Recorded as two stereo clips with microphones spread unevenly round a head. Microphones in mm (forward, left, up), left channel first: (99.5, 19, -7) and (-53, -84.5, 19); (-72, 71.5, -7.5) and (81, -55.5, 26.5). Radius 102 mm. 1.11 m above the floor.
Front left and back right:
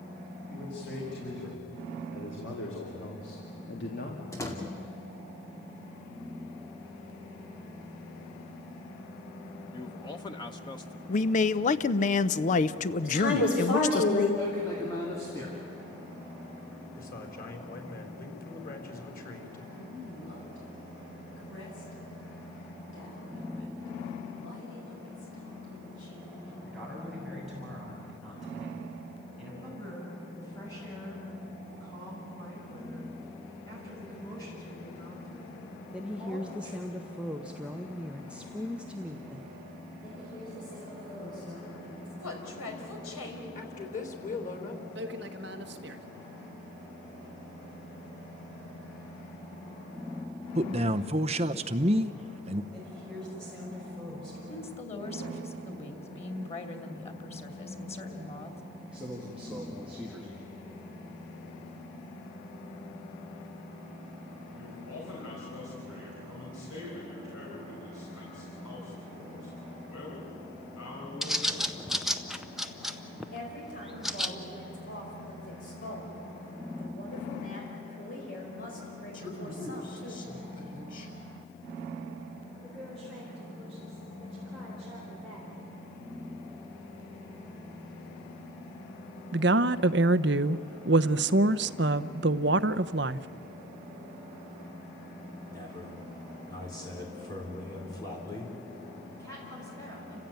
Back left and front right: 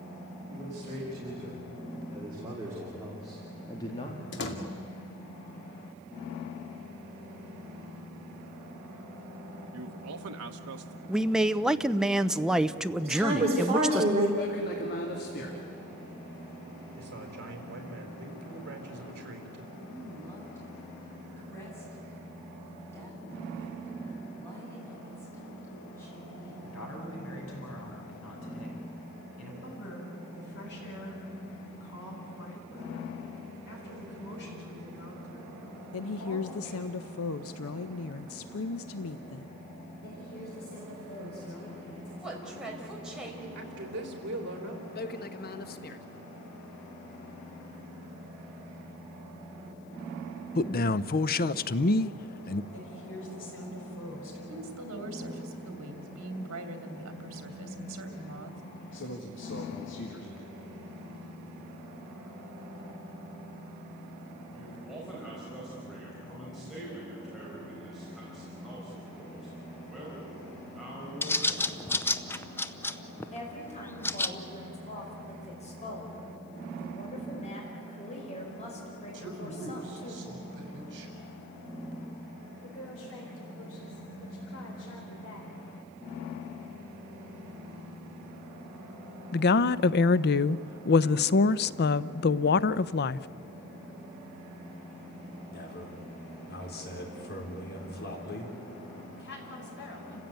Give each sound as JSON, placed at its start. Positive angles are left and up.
{"t": 0.5, "sound": "a man speaking", "azimuth_deg": 15, "distance_m": 6.0}
{"t": 4.3, "sound": "a door slam", "azimuth_deg": 110, "distance_m": 2.0}
{"t": 9.7, "sound": "a man speaking", "azimuth_deg": -30, "distance_m": 1.0}
{"t": 11.1, "sound": "a man speaking", "azimuth_deg": 55, "distance_m": 0.6}
{"t": 13.0, "sound": "a woman speaking", "azimuth_deg": 20, "distance_m": 3.0}
{"t": 14.4, "sound": "a man speaking", "azimuth_deg": 110, "distance_m": 2.5}
{"t": 17.0, "sound": "a man speaking", "azimuth_deg": -5, "distance_m": 4.5}
{"t": 19.7, "sound": "a woman speaking", "azimuth_deg": 65, "distance_m": 8.0}
{"t": 26.6, "sound": "a man speaking", "azimuth_deg": 125, "distance_m": 8.0}
{"t": 29.6, "sound": "a woman speaking", "azimuth_deg": 110, "distance_m": 7.0}
{"t": 35.9, "sound": "a woman speaking", "azimuth_deg": 130, "distance_m": 0.6}
{"t": 40.0, "sound": "a woman speaking", "azimuth_deg": 105, "distance_m": 6.0}
{"t": 42.2, "sound": "a woman speaking", "azimuth_deg": 45, "distance_m": 4.5}
{"t": 43.5, "sound": "a woman speaking", "azimuth_deg": -10, "distance_m": 4.0}
{"t": 45.0, "sound": "a man speaking", "azimuth_deg": 175, "distance_m": 1.4}
{"t": 50.5, "sound": "a man speaking", "azimuth_deg": 155, "distance_m": 0.6}
{"t": 52.7, "sound": "a woman speaking", "azimuth_deg": 120, "distance_m": 6.5}
{"t": 54.5, "sound": "a woman speaking", "azimuth_deg": -20, "distance_m": 3.0}
{"t": 58.9, "sound": "a man speaking", "azimuth_deg": 130, "distance_m": 2.0}
{"t": 64.5, "sound": "a man speaking", "azimuth_deg": 50, "distance_m": 4.5}
{"t": 71.2, "sound": "a bird", "azimuth_deg": 110, "distance_m": 0.7}
{"t": 73.3, "sound": "a woman speaking", "azimuth_deg": 85, "distance_m": 5.0}
{"t": 79.1, "sound": "a man speaking", "azimuth_deg": -5, "distance_m": 6.5}
{"t": 82.6, "sound": "a woman speaking", "azimuth_deg": 125, "distance_m": 4.5}
{"t": 89.3, "sound": "a woman speaking", "azimuth_deg": 175, "distance_m": 0.5}
{"t": 95.5, "sound": "a man speaking", "azimuth_deg": 105, "distance_m": 4.5}
{"t": 99.1, "sound": "a woman speaking", "azimuth_deg": 110, "distance_m": 6.5}